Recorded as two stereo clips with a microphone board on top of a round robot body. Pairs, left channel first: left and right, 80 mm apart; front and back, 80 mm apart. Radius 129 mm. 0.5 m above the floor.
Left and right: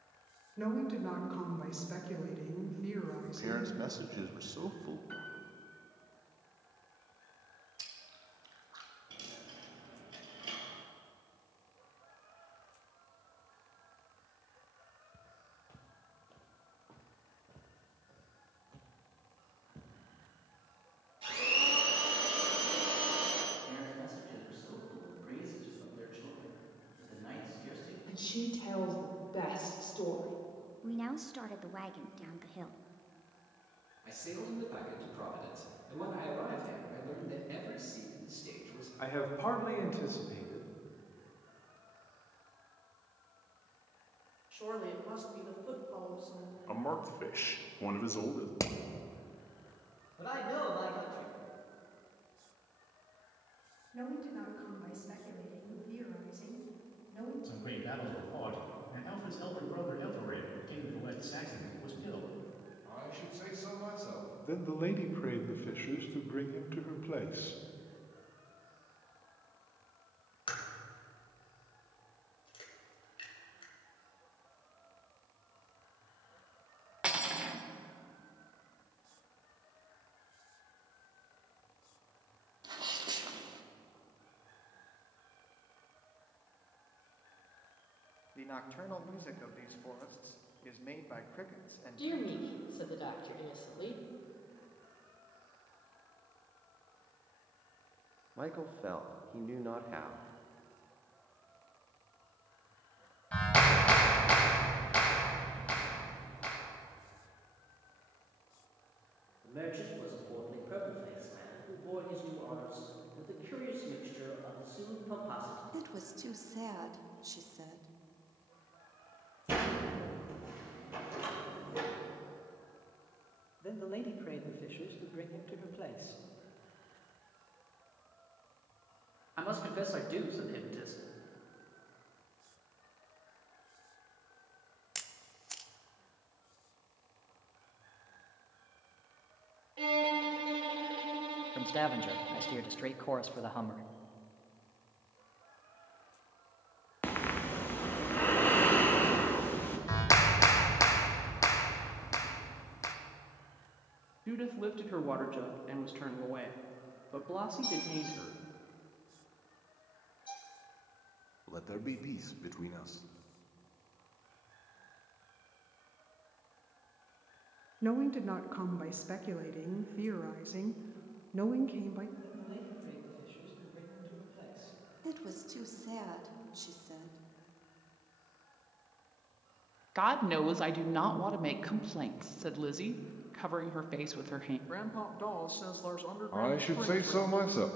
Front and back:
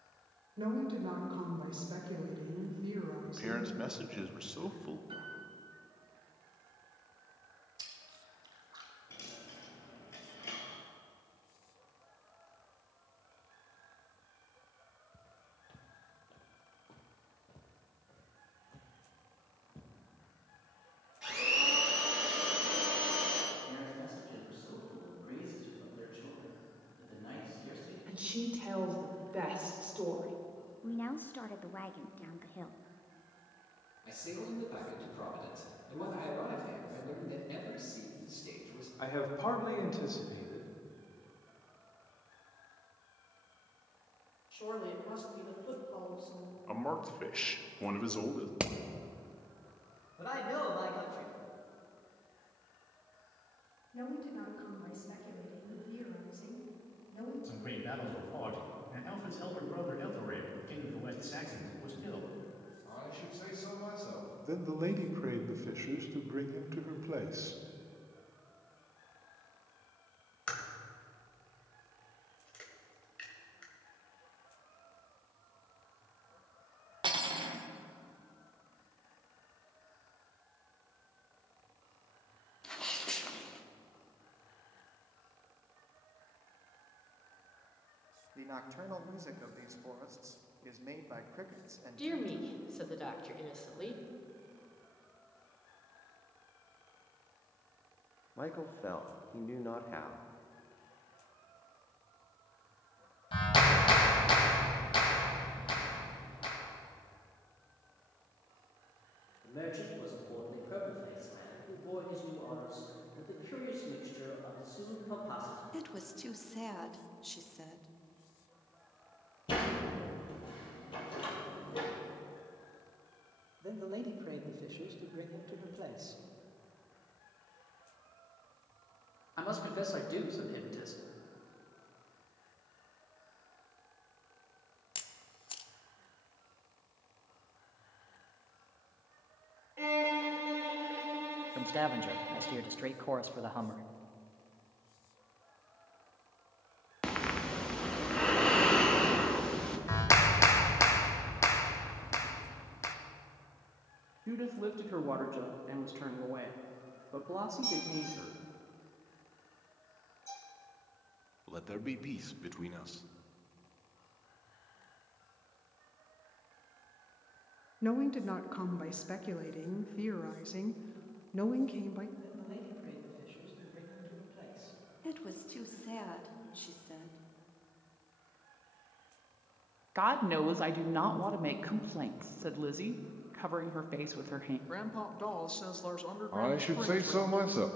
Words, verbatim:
Knowing did not come by speculating and theorizing. The parents' messages were so full. And she tells the best story. We now started the wagon down the hill. I sailed in the wagon to Providence, and when I arrived there, I learned that every scene in the stage was... I have partly anticipated. Surely it must be the footfall of someone. A marked fish, one of his oldest. But I know my country. Knowing did not come by speculating and theorizing. Knowing some great battles were fought, and Alfred's elder brother Ethelred, king of the West Saxons, was killed. I should say so myself. Then the lady prayed the fishers to bring him to her place. The nocturnal music of these forests is made by crickets and... Dear me, said the doctor innocently. Michael fell, he knew not how. The merchant was a portly, purple-faced man who bore his new honors with a curious mixture of assumed pomposity. It was too sad, she said. Then the lady prayed the fishers to bring him to her place. I must confess I do, said the hypnotist. From Stavanger, I steered a straight course for the Hummer. Judith lifted her water jug and was turning away, but Blasi detained her. Let there be peace between us. Knowing did not come by speculating, theorizing. Knowing came by... Then the lady prayed the fishers to bring him to her place. It was too sad, she said. God knows I do not want to make complaints, said Lizzie, covering her face with her hand. Grandpop Dawes says there's underground... I should say so myself.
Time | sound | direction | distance
0.6 | a woman speaking | 175° right | 2.5 m
3.3 | a man speaking | 100° right | 1.0 m
5.1 | a piano | 165° left | 3 m
7.8 | chewing | 135° right | 0.6 m
9.1 | a dropped coin | 60° right | 0.7 m
15.1 | footsteps | 55° left | 0.8 m
21.2 | a blender | 95° right | 4 m
23.5 | a man speaking | 20° right | 4 m
28.1 | a woman speaking | 105° left | 2.5 m
30.8 | a woman speaking | 5° right | 0.7 m
34.0 | a man speaking | 35° right | 4.5 m
39.0 | a man speaking | 35° left | 1.5 m
44.5 | a woman speaking | 15° right | 3 m
46.7 | a man speaking | 70° left | 1.0 m
48.6 | hammering | 110° left | 1.0 m
50.2 | a man speaking | 50° left | 2.5 m
53.9 | a woman speaking | 10° right | 4 m
57.4 | a man speaking | 55° left | 3.5 m
62.9 | a man speaking | 25° right | 4 m
64.4 | a man speaking | 145° left | 1.2 m
70.5 | a crack | 75° left | 1.7 m
77.0 | cutlery clinking | 170° right | 1.2 m
82.6 | a sneeze | 80° right | 1.4 m
88.3 | a man speaking | 150° left | 1.1 m
92.0 | a woman speaking | 85° left | 1.7 m
98.4 | a man speaking | 35° right | 0.7 m
103.3 | a clap | 15° left | 2.5 m
109.4 | a man speaking | 35° right | 1.9 m
115.7 | a woman speaking | 85° right | 1.0 m
119.5 | a sliding door | 25° right | 3 m
123.6 | a man speaking | 150° left | 1.4 m
129.4 | a man speaking | 30° right | 1.9 m
134.9 | a camera shutter | straight ahead | 0.5 m
139.8 | a violin | 115° right | 0.5 m
141.6 | a man speaking | 145° left | 0.7 m
147.0 | breathing | 65° left | 1.3 m
149.9 | a clap | 45° left | 1.1 m
154.3 | a woman speaking | 160° right | 0.9 m
157.6 | a squeak | 60° left | 3 m
161.5 | a man speaking | 90° left | 0.7 m
167.8 | a woman speaking | 60° right | 0.8 m
172.2 | a man speaking | 100° right | 4 m
175.0 | a woman speaking | 65° right | 1.1 m
179.9 | a woman speaking | 165° right | 0.8 m
184.7 | a woman speaking | 60° left | 0.9 m
186.3 | a man speaking | 135° left | 0.7 m